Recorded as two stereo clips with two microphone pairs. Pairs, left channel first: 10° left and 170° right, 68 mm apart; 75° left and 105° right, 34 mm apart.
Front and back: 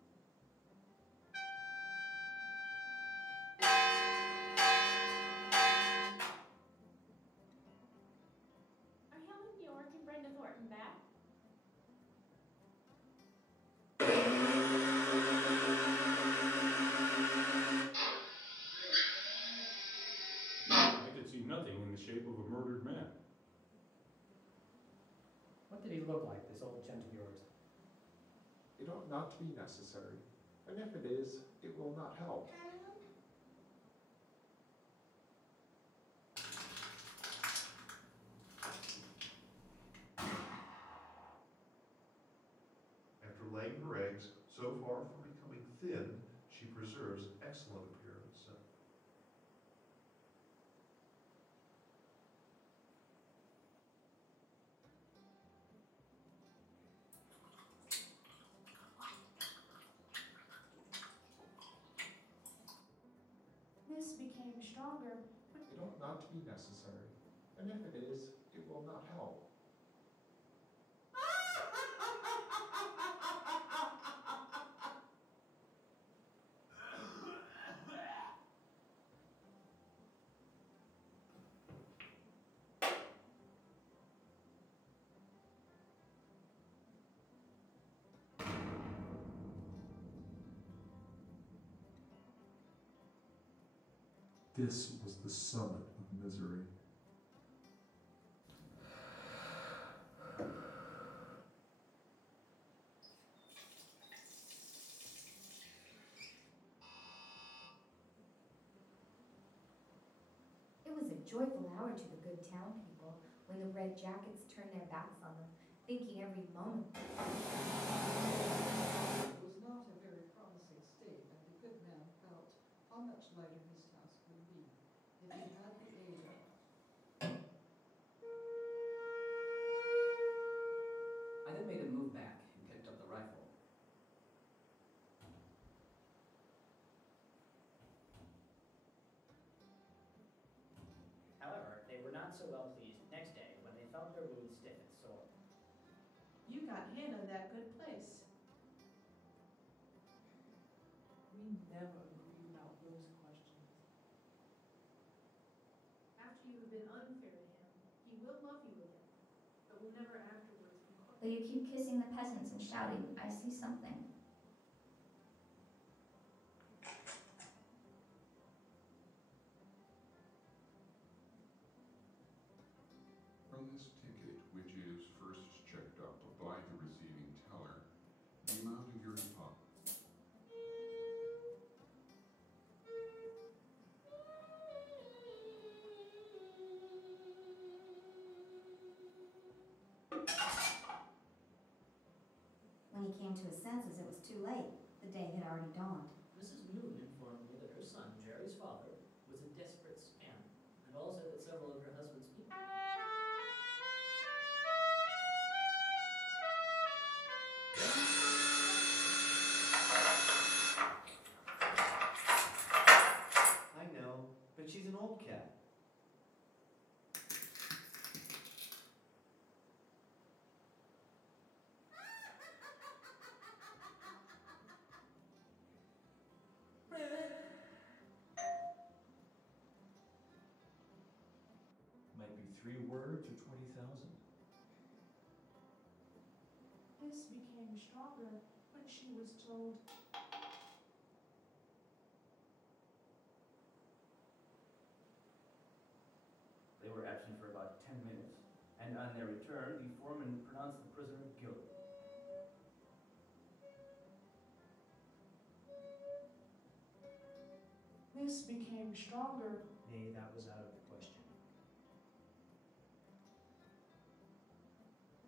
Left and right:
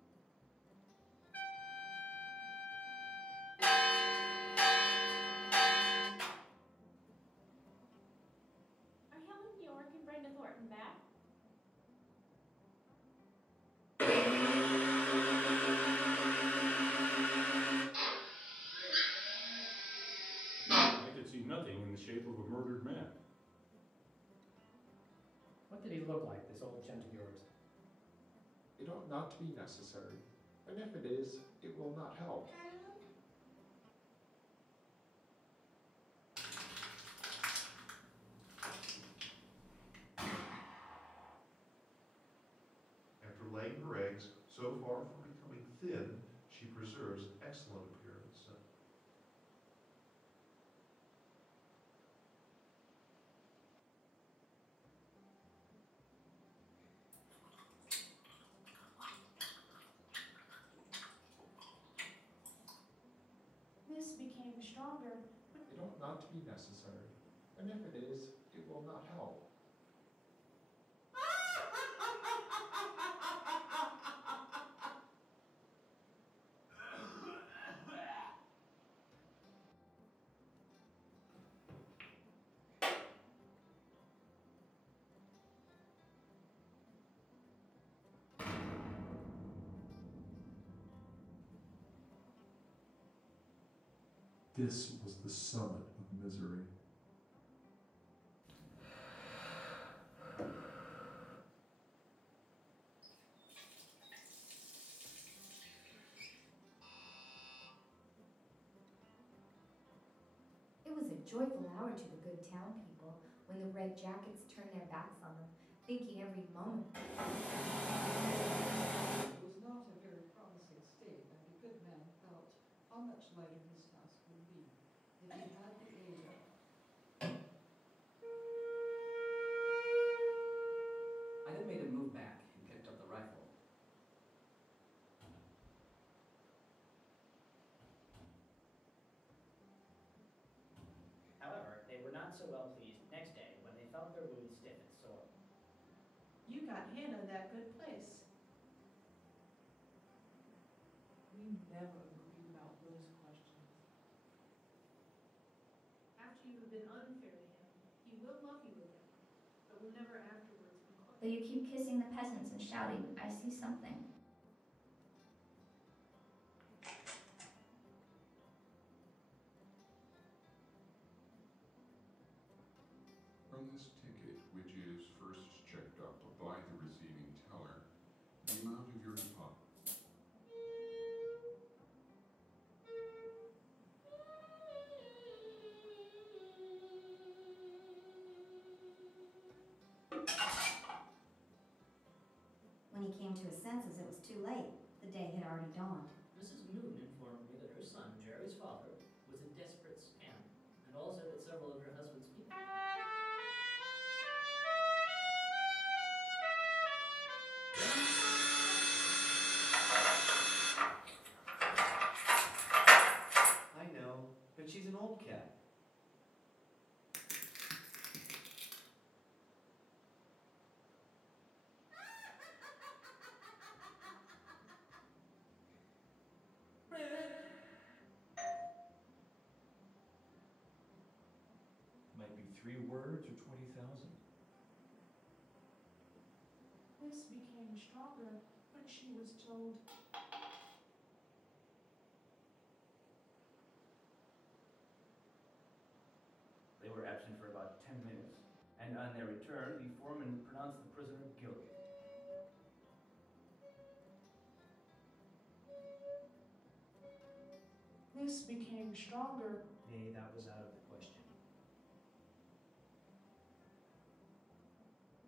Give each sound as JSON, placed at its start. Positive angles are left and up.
{"t": 1.3, "sound": "a trumpet", "azimuth_deg": 110, "distance_m": 0.6}
{"t": 3.6, "sound": "a bell", "azimuth_deg": 75, "distance_m": 0.7}
{"t": 6.2, "sound": "a clap", "azimuth_deg": -35, "distance_m": 1.4}
{"t": 9.1, "sound": "a woman speaking", "azimuth_deg": 70, "distance_m": 0.9}
{"t": 14.0, "sound": "a blender", "azimuth_deg": 65, "distance_m": 0.7}
{"t": 17.9, "sound": "a drill", "azimuth_deg": -55, "distance_m": 1.8}
{"t": 21.0, "sound": "a man speaking", "azimuth_deg": -115, "distance_m": 1.1}
{"t": 25.7, "sound": "a man speaking", "azimuth_deg": 120, "distance_m": 0.9}
{"t": 28.8, "sound": "a man speaking", "azimuth_deg": -20, "distance_m": 1.1}
{"t": 32.4, "sound": "a child speaking", "azimuth_deg": -65, "distance_m": 1.6}
{"t": 36.4, "sound": "crumpling", "azimuth_deg": -50, "distance_m": 1.5}
{"t": 40.2, "sound": "a gunshot", "azimuth_deg": -40, "distance_m": 1.6}
{"t": 43.2, "sound": "a man speaking", "azimuth_deg": 35, "distance_m": 1.2}
{"t": 57.1, "sound": "chewing", "azimuth_deg": 15, "distance_m": 1.5}
{"t": 63.9, "sound": "a woman speaking", "azimuth_deg": 55, "distance_m": 1.0}
{"t": 65.7, "sound": "a man speaking", "azimuth_deg": -75, "distance_m": 1.6}
{"t": 71.1, "sound": "laughter", "azimuth_deg": -45, "distance_m": 1.8}
{"t": 76.7, "sound": "a cough", "azimuth_deg": 15, "distance_m": 1.8}
{"t": 81.3, "sound": "a microwave", "azimuth_deg": 30, "distance_m": 1.0}
{"t": 82.8, "sound": "a clap", "azimuth_deg": 55, "distance_m": 0.8}
{"t": 88.4, "sound": "an explosion", "azimuth_deg": 120, "distance_m": 0.7}
{"t": 94.5, "sound": "a man speaking", "azimuth_deg": -10, "distance_m": 1.6}
{"t": 98.4, "sound": "breathing", "azimuth_deg": 15, "distance_m": 0.6}
{"t": 100.4, "sound": "knocking", "azimuth_deg": 165, "distance_m": 0.7}
{"t": 103.0, "sound": "a running tap", "azimuth_deg": -100, "distance_m": 1.0}
{"t": 106.8, "sound": "a buzzer", "azimuth_deg": -95, "distance_m": 1.5}
{"t": 110.8, "sound": "a woman speaking", "azimuth_deg": -120, "distance_m": 0.9}
{"t": 116.9, "sound": "a hair dryer", "azimuth_deg": 85, "distance_m": 1.2}
{"t": 119.3, "sound": "a woman speaking", "azimuth_deg": 5, "distance_m": 1.8}
{"t": 125.3, "sound": "a clink", "azimuth_deg": 30, "distance_m": 1.3}
{"t": 128.2, "sound": "a flute", "azimuth_deg": -35, "distance_m": 0.7}
{"t": 131.4, "sound": "a man speaking", "azimuth_deg": -65, "distance_m": 1.0}
{"t": 135.2, "sound": "a cupboard door", "azimuth_deg": 40, "distance_m": 1.8}
{"t": 141.4, "sound": "a man speaking", "azimuth_deg": 85, "distance_m": 1.0}
{"t": 146.5, "sound": "a woman speaking", "azimuth_deg": -5, "distance_m": 1.6}
{"t": 151.3, "sound": "a woman speaking", "azimuth_deg": -100, "distance_m": 1.0}
{"t": 156.2, "sound": "a woman speaking", "azimuth_deg": 0, "distance_m": 1.4}
{"t": 161.2, "sound": "a woman speaking", "azimuth_deg": -10, "distance_m": 1.5}
{"t": 166.6, "sound": "tearing paper", "azimuth_deg": -35, "distance_m": 0.5}
{"t": 173.5, "sound": "a man speaking", "azimuth_deg": -40, "distance_m": 1.0}
{"t": 178.5, "sound": "a dropped coin", "azimuth_deg": -120, "distance_m": 0.8}
{"t": 180.4, "sound": "a squeak", "azimuth_deg": -45, "distance_m": 1.3}
{"t": 184.0, "sound": "singing", "azimuth_deg": -10, "distance_m": 1.6}
{"t": 190.1, "sound": "crumpling", "azimuth_deg": 25, "distance_m": 1.1}
{"t": 192.9, "sound": "a woman speaking", "azimuth_deg": 0, "distance_m": 1.3}
{"t": 196.3, "sound": "a man speaking", "azimuth_deg": -95, "distance_m": 1.7}
{"t": 202.5, "sound": "a trumpet", "azimuth_deg": -40, "distance_m": 0.8}
{"t": 207.7, "sound": "a drill", "azimuth_deg": 35, "distance_m": 1.3}
{"t": 209.7, "sound": "keys jangling", "azimuth_deg": 135, "distance_m": 0.6}
{"t": 213.7, "sound": "a man speaking", "azimuth_deg": 60, "distance_m": 1.1}
{"t": 217.1, "sound": "a crack", "azimuth_deg": -20, "distance_m": 0.5}
{"t": 221.9, "sound": "laughter", "azimuth_deg": -55, "distance_m": 1.6}
{"t": 226.9, "sound": "singing", "azimuth_deg": 55, "distance_m": 0.7}
{"t": 228.4, "sound": "a doorbell", "azimuth_deg": 10, "distance_m": 1.3}
{"t": 232.1, "sound": "a man speaking", "azimuth_deg": 15, "distance_m": 1.8}
{"t": 237.0, "sound": "a woman speaking", "azimuth_deg": -30, "distance_m": 1.3}
{"t": 239.9, "sound": "a dropped coin", "azimuth_deg": -85, "distance_m": 0.7}
{"t": 246.8, "sound": "a man speaking", "azimuth_deg": 10, "distance_m": 1.9}
{"t": 251.7, "sound": "a squeak", "azimuth_deg": -20, "distance_m": 1.0}
{"t": 258.1, "sound": "a woman speaking", "azimuth_deg": 35, "distance_m": 0.9}
{"t": 259.8, "sound": "a man speaking", "azimuth_deg": -70, "distance_m": 1.7}